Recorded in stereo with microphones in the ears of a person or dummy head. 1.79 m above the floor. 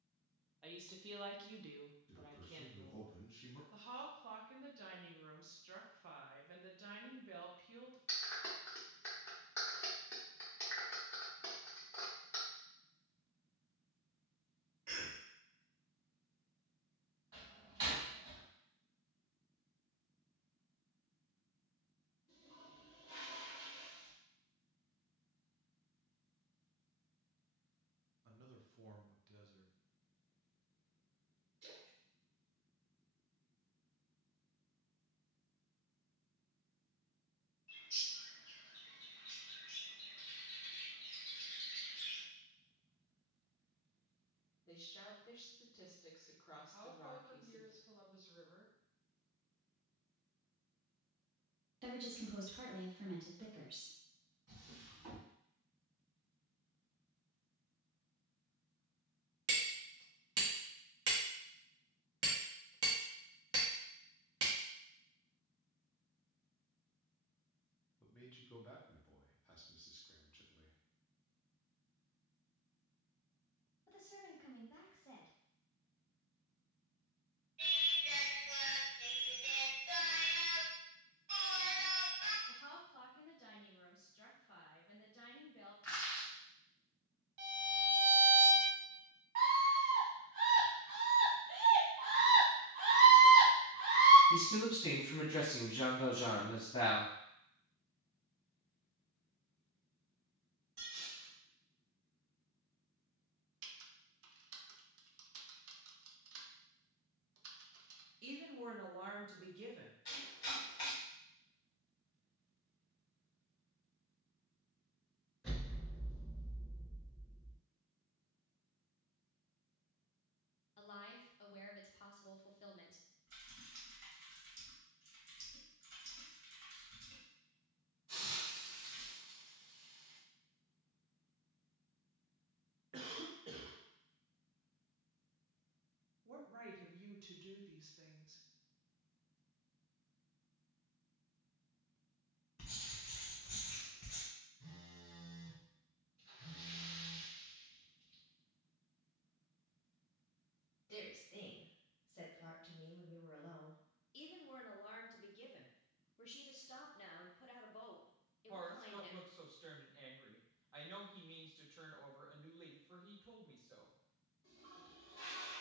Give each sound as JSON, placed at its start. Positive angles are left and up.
{"t": 0.6, "sound": "a woman speaking", "side_deg": -10, "distance_m": 0.6}
{"t": 2.1, "sound": "a man speaking", "side_deg": 30, "distance_m": 1.2}
{"t": 3.7, "sound": "a woman speaking", "side_deg": -50, "distance_m": 0.6}
{"t": 8.1, "sound": "a clap", "side_deg": 10, "distance_m": 0.7}
{"t": 14.9, "sound": "a cough", "side_deg": -40, "distance_m": 1.2}
{"t": 17.3, "sound": "a door slam", "side_deg": -25, "distance_m": 1.4}
{"t": 22.3, "sound": "a toilet flushing", "side_deg": 30, "distance_m": 1.5}
{"t": 28.2, "sound": "a man speaking", "side_deg": -60, "distance_m": 0.6}
{"t": 31.6, "sound": "a splash", "side_deg": -30, "distance_m": 1.0}
{"t": 37.7, "sound": "a bird", "side_deg": 10, "distance_m": 0.6}
{"t": 44.7, "sound": "a woman speaking", "side_deg": 20, "distance_m": 0.8}
{"t": 46.7, "sound": "a woman speaking", "side_deg": -10, "distance_m": 0.6}
{"t": 51.8, "sound": "a woman speaking", "side_deg": -25, "distance_m": 0.6}
{"t": 54.5, "sound": "a drawer", "side_deg": -25, "distance_m": 1.7}
{"t": 59.5, "sound": "hammering", "side_deg": -30, "distance_m": 0.6}
{"t": 68.0, "sound": "a man speaking", "side_deg": 10, "distance_m": 0.6}
{"t": 73.9, "sound": "a woman speaking", "side_deg": 15, "distance_m": 0.9}
{"t": 77.6, "sound": "singing", "side_deg": -40, "distance_m": 1.2}
{"t": 82.5, "sound": "a woman speaking", "side_deg": 20, "distance_m": 0.8}
{"t": 85.8, "sound": "crushing", "side_deg": 15, "distance_m": 0.7}
{"t": 87.4, "sound": "a violin", "side_deg": -60, "distance_m": 1.0}
{"t": 89.3, "sound": "a scream", "side_deg": -45, "distance_m": 1.4}
{"t": 94.3, "sound": "a man speaking", "side_deg": 25, "distance_m": 1.2}
{"t": 100.8, "sound": "dishes clattering", "side_deg": -30, "distance_m": 1.1}
{"t": 103.6, "sound": "typing on a keyboard", "side_deg": -80, "distance_m": 0.5}
{"t": 108.2, "sound": "a woman speaking", "side_deg": -35, "distance_m": 0.6}
{"t": 110.0, "sound": "chopping", "side_deg": 30, "distance_m": 1.4}
{"t": 115.4, "sound": "an explosion", "side_deg": 0, "distance_m": 1.7}
{"t": 120.8, "sound": "a woman speaking", "side_deg": 40, "distance_m": 0.6}
{"t": 123.3, "sound": "typing on a keyboard", "side_deg": -60, "distance_m": 1.0}
{"t": 128.1, "sound": "a hiss", "side_deg": -25, "distance_m": 1.1}
{"t": 132.9, "sound": "a cough", "side_deg": -30, "distance_m": 0.6}
{"t": 136.2, "sound": "a woman speaking", "side_deg": -55, "distance_m": 0.7}
{"t": 142.6, "sound": "writing", "side_deg": 45, "distance_m": 0.6}
{"t": 144.6, "sound": "a phone buzzing", "side_deg": 15, "distance_m": 1.7}
{"t": 146.2, "sound": "a splash", "side_deg": -30, "distance_m": 1.8}
{"t": 150.9, "sound": "a woman speaking", "side_deg": 30, "distance_m": 0.9}
{"t": 154.1, "sound": "a woman speaking", "side_deg": 35, "distance_m": 0.6}
{"t": 158.5, "sound": "a woman speaking", "side_deg": -20, "distance_m": 0.8}
{"t": 164.4, "sound": "a toilet flushing", "side_deg": 20, "distance_m": 1.1}